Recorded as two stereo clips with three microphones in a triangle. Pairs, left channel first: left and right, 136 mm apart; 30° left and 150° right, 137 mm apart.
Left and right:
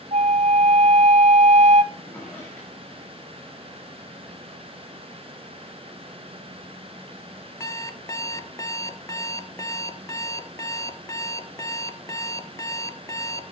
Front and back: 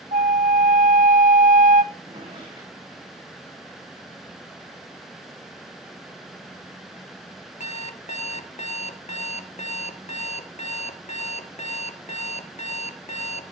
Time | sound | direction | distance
0.1 | a flute | 125° right | 0.7 m
1.9 | a drawer | 165° left | 4.5 m
7.6 | an alarm clock | 30° left | 0.7 m